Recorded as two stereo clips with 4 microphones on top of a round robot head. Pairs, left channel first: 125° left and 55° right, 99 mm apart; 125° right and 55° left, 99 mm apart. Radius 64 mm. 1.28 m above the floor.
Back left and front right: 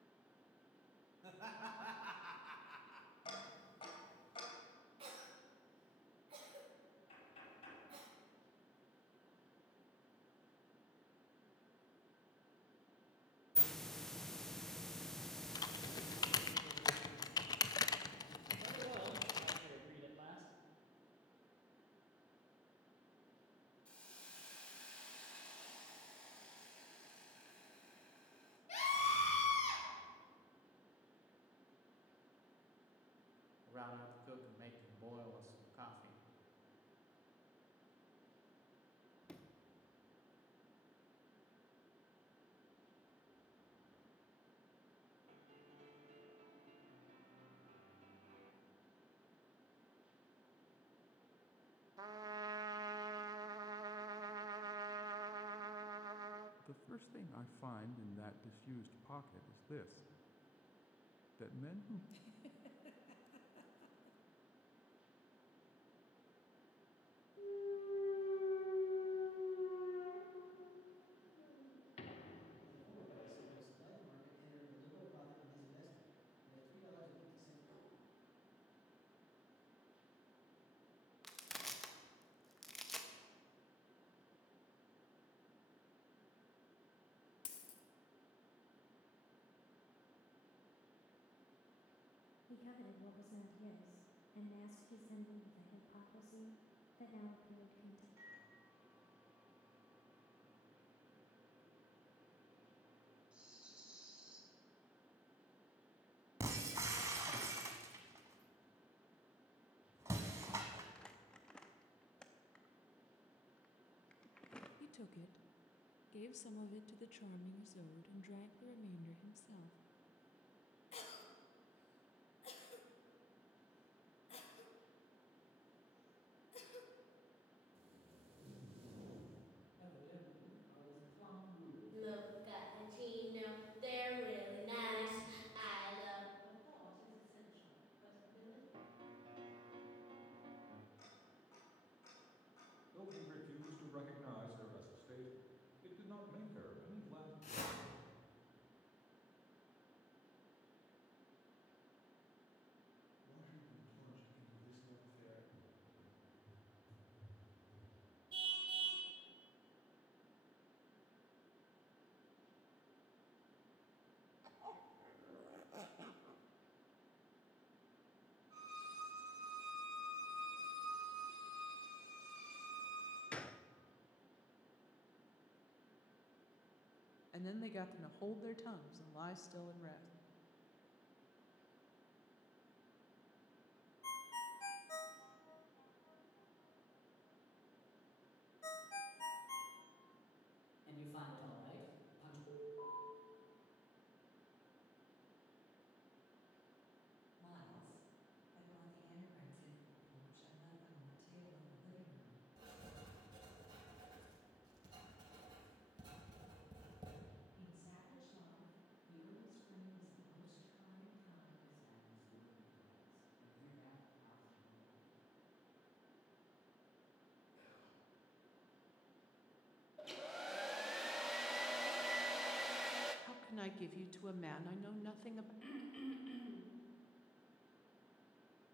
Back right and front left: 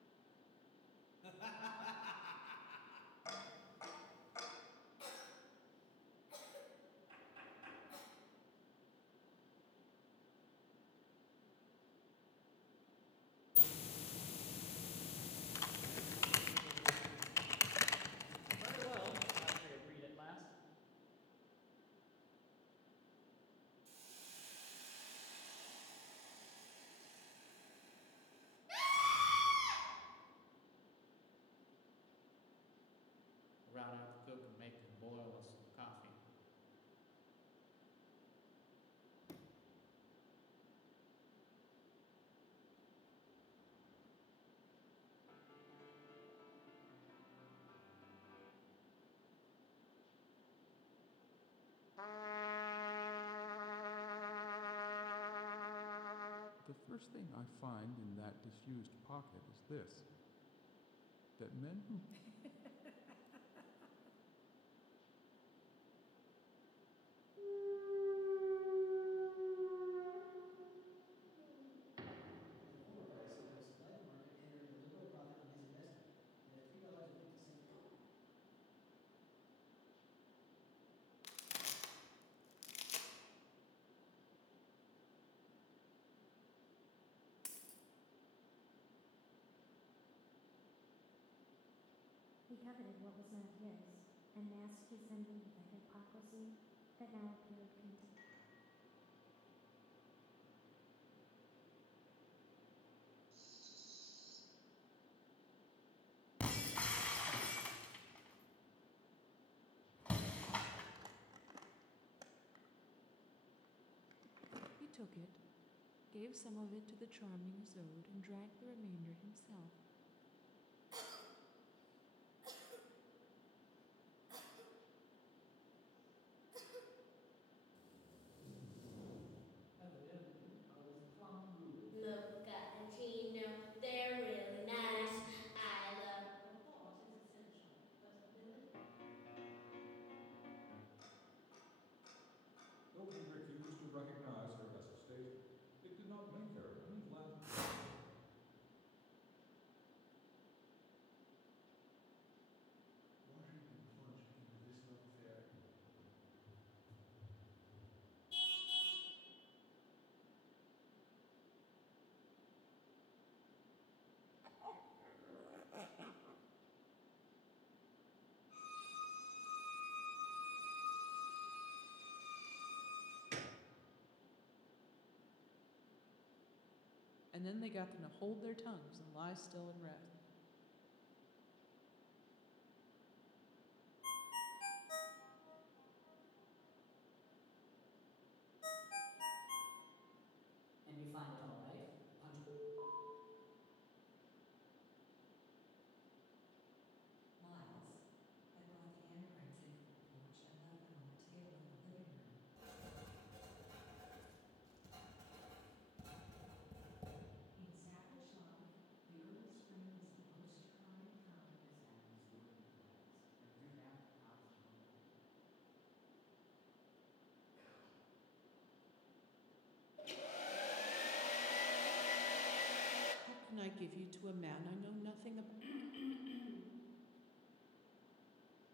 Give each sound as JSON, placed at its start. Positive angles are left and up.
{"t": 1.2, "sound": "laughter", "azimuth_deg": -110, "distance_m": 2.0}
{"t": 3.2, "sound": "ticking", "azimuth_deg": 170, "distance_m": 3.0}
{"t": 5.0, "sound": "a cough", "azimuth_deg": -90, "distance_m": 2.0}
{"t": 7.1, "sound": "knocking", "azimuth_deg": 95, "distance_m": 7.5}
{"t": 13.6, "sound": "a hiss", "azimuth_deg": -145, "distance_m": 0.7}
{"t": 15.6, "sound": "typing on a keyboard", "azimuth_deg": 175, "distance_m": 0.7}
{"t": 18.6, "sound": "a man speaking", "azimuth_deg": -40, "distance_m": 1.9}
{"t": 23.9, "sound": "a hiss", "azimuth_deg": 50, "distance_m": 2.5}
{"t": 28.7, "sound": "a scream", "azimuth_deg": 140, "distance_m": 5.5}
{"t": 33.7, "sound": "a man speaking", "azimuth_deg": -115, "distance_m": 1.9}
{"t": 39.2, "sound": "a sliding door", "azimuth_deg": -160, "distance_m": 0.7}
{"t": 45.3, "sound": "a piano", "azimuth_deg": -65, "distance_m": 1.9}
{"t": 52.0, "sound": "a trumpet", "azimuth_deg": -90, "distance_m": 0.8}
{"t": 56.6, "sound": "a man speaking", "azimuth_deg": -165, "distance_m": 0.6}
{"t": 62.1, "sound": "a giggle", "azimuth_deg": 160, "distance_m": 1.2}
{"t": 67.4, "sound": "a clunk", "azimuth_deg": 105, "distance_m": 1.2}
{"t": 72.6, "sound": "a man speaking", "azimuth_deg": -175, "distance_m": 9.5}
{"t": 77.7, "sound": "dishes clattering", "azimuth_deg": -125, "distance_m": 4.5}
{"t": 81.2, "sound": "crushing", "azimuth_deg": -145, "distance_m": 1.4}
{"t": 87.5, "sound": "a dropped coin", "azimuth_deg": 150, "distance_m": 1.0}
{"t": 92.5, "sound": "a woman speaking", "azimuth_deg": 125, "distance_m": 1.5}
{"t": 98.2, "sound": "a microwave", "azimuth_deg": -120, "distance_m": 4.5}
{"t": 103.3, "sound": "a rattle", "azimuth_deg": 25, "distance_m": 2.0}
{"t": 106.4, "sound": "breaking glass", "azimuth_deg": -65, "distance_m": 1.2}
{"t": 111.0, "sound": "crumpling", "azimuth_deg": 55, "distance_m": 0.7}
{"t": 114.8, "sound": "a woman speaking", "azimuth_deg": 135, "distance_m": 0.6}
{"t": 120.9, "sound": "a cough", "azimuth_deg": 105, "distance_m": 2.5}
{"t": 127.8, "sound": "tape being pulled", "azimuth_deg": -85, "distance_m": 2.5}
{"t": 129.8, "sound": "a man speaking", "azimuth_deg": 155, "distance_m": 6.5}
{"t": 131.9, "sound": "singing", "azimuth_deg": -100, "distance_m": 5.0}
{"t": 136.4, "sound": "a woman speaking", "azimuth_deg": -175, "distance_m": 6.0}
{"t": 138.7, "sound": "a piano", "azimuth_deg": -100, "distance_m": 0.7}
{"t": 141.0, "sound": "ticking", "azimuth_deg": -170, "distance_m": 5.5}
{"t": 142.9, "sound": "a man speaking", "azimuth_deg": 25, "distance_m": 2.5}
{"t": 147.4, "sound": "a whoosh", "azimuth_deg": 120, "distance_m": 3.5}
{"t": 153.2, "sound": "a man speaking", "azimuth_deg": 105, "distance_m": 7.5}
{"t": 155.5, "sound": "a cupboard door", "azimuth_deg": -175, "distance_m": 9.5}
{"t": 158.3, "sound": "a car horn", "azimuth_deg": -95, "distance_m": 3.5}
{"t": 164.4, "sound": "a zipper", "azimuth_deg": -5, "distance_m": 0.7}
{"t": 168.5, "sound": "a violin", "azimuth_deg": -115, "distance_m": 6.5}
{"t": 173.3, "sound": "a gunshot", "azimuth_deg": 50, "distance_m": 0.5}
{"t": 177.3, "sound": "a woman speaking", "azimuth_deg": -170, "distance_m": 0.9}
{"t": 184.0, "sound": "a ringtone", "azimuth_deg": -170, "distance_m": 0.6}
{"t": 190.9, "sound": "a man speaking", "azimuth_deg": 105, "distance_m": 4.5}
{"t": 192.5, "sound": "an alarm", "azimuth_deg": 115, "distance_m": 5.0}
{"t": 197.4, "sound": "a woman speaking", "azimuth_deg": -165, "distance_m": 8.5}
{"t": 202.6, "sound": "writing", "azimuth_deg": -5, "distance_m": 4.0}
{"t": 207.5, "sound": "a woman speaking", "azimuth_deg": 80, "distance_m": 5.5}
{"t": 211.6, "sound": "a man speaking", "azimuth_deg": 155, "distance_m": 3.5}
{"t": 217.6, "sound": "whispering", "azimuth_deg": 160, "distance_m": 8.5}
{"t": 220.0, "sound": "a hair dryer", "azimuth_deg": -140, "distance_m": 1.0}
{"t": 223.2, "sound": "a woman speaking", "azimuth_deg": 45, "distance_m": 1.2}
{"t": 225.6, "sound": "throat clearing", "azimuth_deg": -150, "distance_m": 2.5}